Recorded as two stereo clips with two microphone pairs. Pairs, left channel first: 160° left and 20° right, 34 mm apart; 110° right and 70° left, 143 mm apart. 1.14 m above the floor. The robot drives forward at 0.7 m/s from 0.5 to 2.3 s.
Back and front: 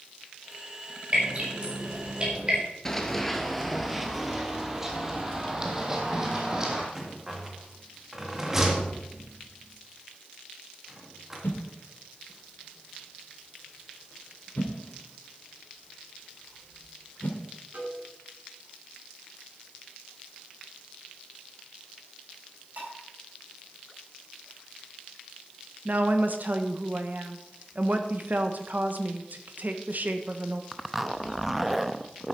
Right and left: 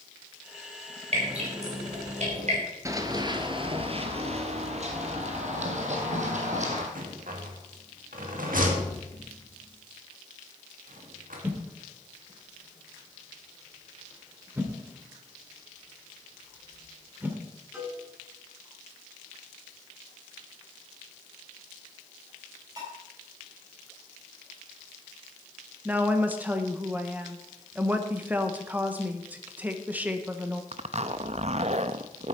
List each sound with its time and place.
1.1 s dripping: 30° left, 5 m; by 2.6 s 35° left, 4 m
2.9 s running footsteps: 100° left, 1.2 m; by 6.8 s 45° left, 3 m
7.0 s a rattle: 55° left, 1.9 m
11.4 s a whoosh: 145° left, 2.0 m
17.7 s a cowbell: straight ahead, 6.5 m
22.8 s dishes clattering: 10° left, 4.5 m
25.9 s a woman speaking: 5° right, 1.2 m
30.7 s a zipper: 65° left, 0.6 m